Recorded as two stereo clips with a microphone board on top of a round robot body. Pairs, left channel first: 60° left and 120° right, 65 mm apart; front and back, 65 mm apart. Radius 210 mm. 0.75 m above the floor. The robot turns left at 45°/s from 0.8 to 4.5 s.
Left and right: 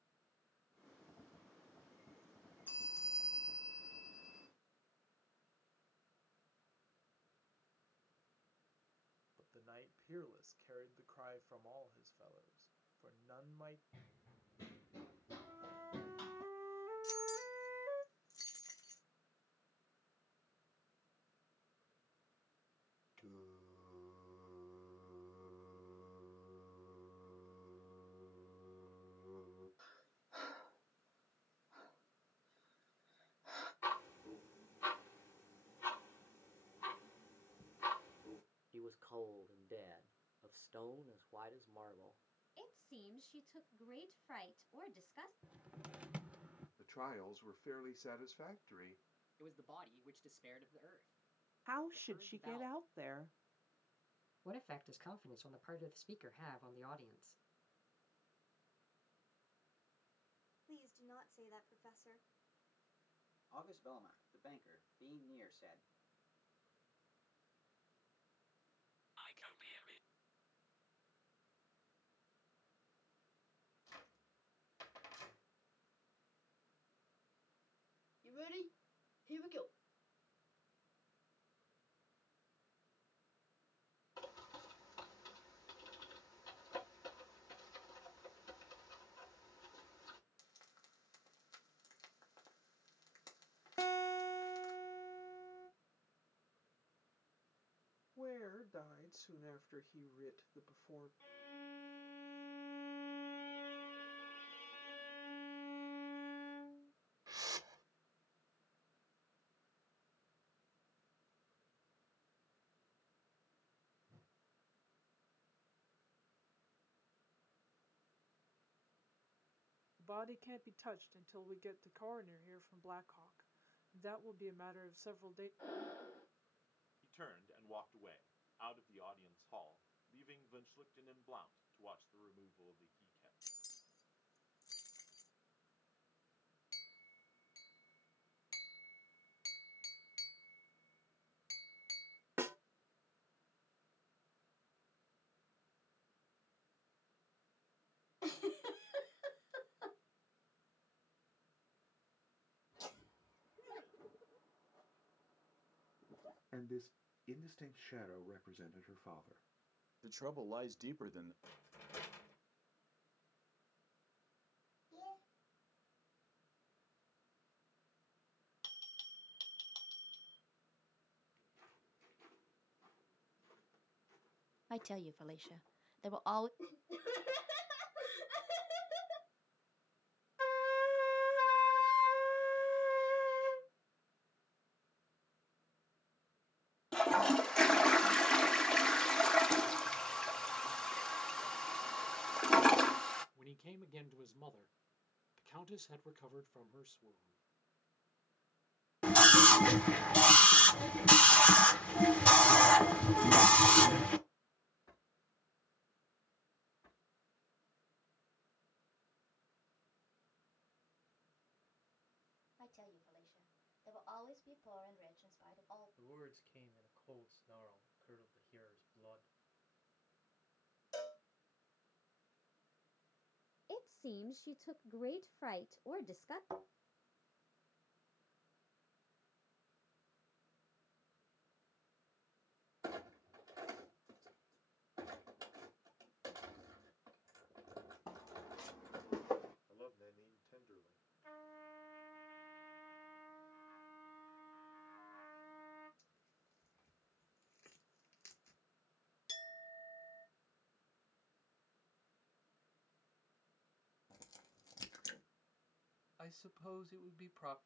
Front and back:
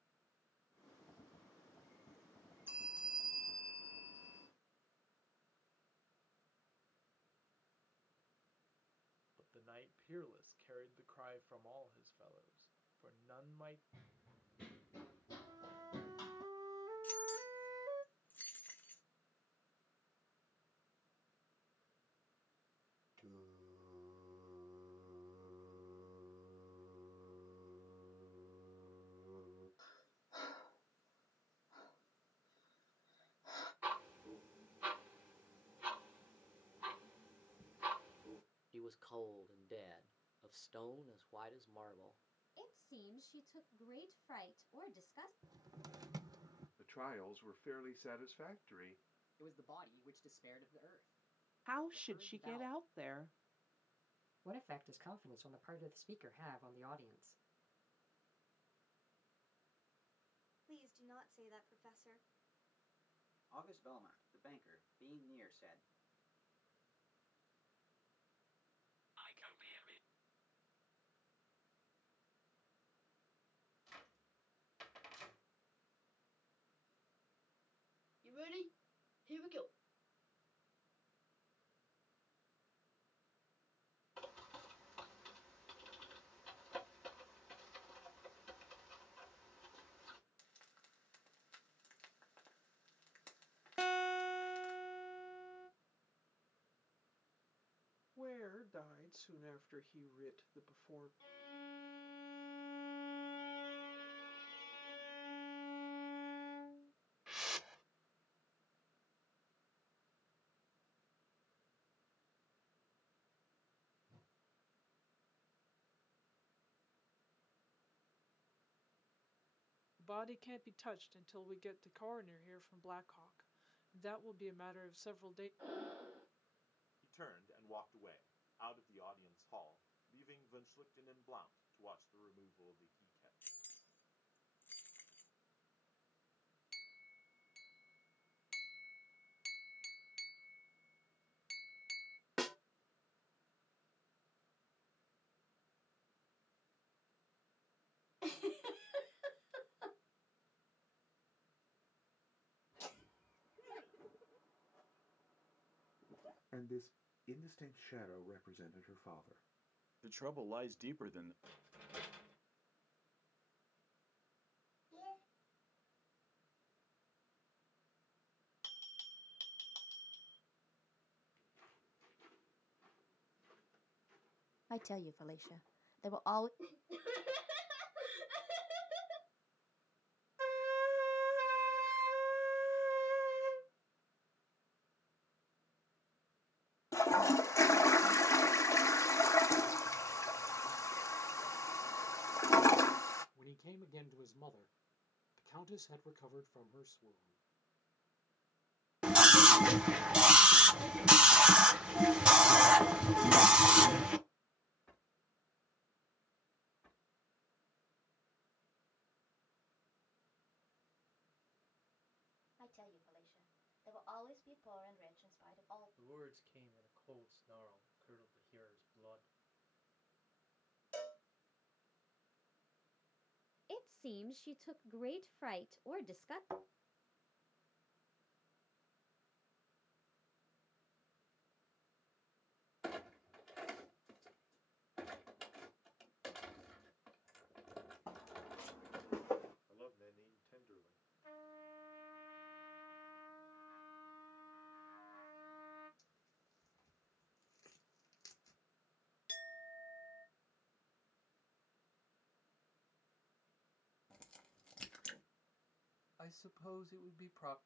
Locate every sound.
2.7 s a bell: 125° left, 1.2 m; by 4.5 s 45° left, 1.2 m
9.4 s a man speaking: 125° right, 1.0 m
13.9 s running footsteps: 130° left, 1.1 m; by 16.4 s 5° right, 1.8 m
15.4 s a flute: 170° right, 0.7 m
17.0 s keys jangling: 60° left, 1.0 m
23.2 s singing: 145° left, 1.0 m
29.8 s breathing: 20° right, 0.6 m
33.8 s ticking: 115° left, 0.7 m
38.7 s a man speaking: 90° right, 1.0 m
42.6 s a woman speaking: 15° right, 1.5 m
45.4 s a cupboard door: 170° left, 0.6 m
46.8 s a man speaking: 60° left, 1.3 m
49.4 s a man speaking: 25° right, 1.2 m
51.7 s a woman speaking: 120° right, 0.8 m
54.5 s a man speaking: 130° left, 1.7 m
60.7 s a woman speaking: 105° left, 1.5 m
63.5 s a man speaking: 70° left, 2 m
69.2 s whispering: 140° left, 0.7 m
73.9 s a cupboard door: 85° left, 2.5 m
78.2 s a child speaking: 110° left, 1.8 m
84.2 s a bird: 80° left, 2 m
90.4 s frying: 70° left, 1.6 m
93.8 s a guitar: 100° left, 1.0 m
98.2 s a woman speaking: 75° left, 1.4 m
101.2 s a violin: 5° left, 0.6 m
107.3 s a whoosh: 100° right, 0.7 m
114.1 s a whoosh: 160° right, 0.6 m
120.0 s a woman speaking: 85° right, 0.8 m
125.6 s breathing: 120° left, 1.6 m
127.0 s a man speaking: 5° left, 1.4 m
133.4 s keys jangling: 55° left, 0.5 m
136.7 s a clink: 85° left, 0.9 m
142.4 s a snare drum: 90° right, 1.0 m
148.2 s a giggle: 90° left, 2.5 m
152.7 s laughter: 50° left, 1.9 m
156.5 s a man speaking: 5° right, 1.3 m
160.0 s a man speaking: 130° right, 0.6 m
161.4 s a rattle: 115° left, 1.6 m
164.9 s a child speaking: 75° left, 1.3 m
168.6 s a bell: 45° left, 1.0 m
171.4 s footsteps: 50° right, 1.0 m; by 175.7 s 110° left, 2 m
174.7 s a woman speaking: 35° right, 0.6 m
176.6 s laughter: 115° left, 1.5 m
180.4 s a flute: 135° left, 0.9 m
186.9 s a toilet flushing: 15° right, 0.7 m
193.3 s a man speaking: 20° right, 0.9 m
199.0 s a scream: 120° left, 1.2 m
204.9 s a drawer: 75° left, 2.5 m
212.6 s a woman speaking: 70° left, 2.5 m
216.0 s a man speaking: 125° left, 2.5 m
220.9 s a cowbell: 65° left, 3 m
223.7 s a woman speaking: 80° left, 0.5 m
226.5 s a thud: 130° right, 0.8 m
232.8 s a clunk: 90° right, 0.5 m
238.1 s footsteps: 75° left, 2.5 m; by 239.5 s 45° left, 2 m
239.7 s a man speaking: 65° left, 1.9 m
241.2 s a trumpet: 5° left, 1.7 m
246.0 s tearing paper: 15° left, 1.7 m
249.3 s a clink: 70° left, 2.5 m
254.1 s a crack: 75° left, 1.0 m
256.2 s a man speaking: 15° right, 1.3 m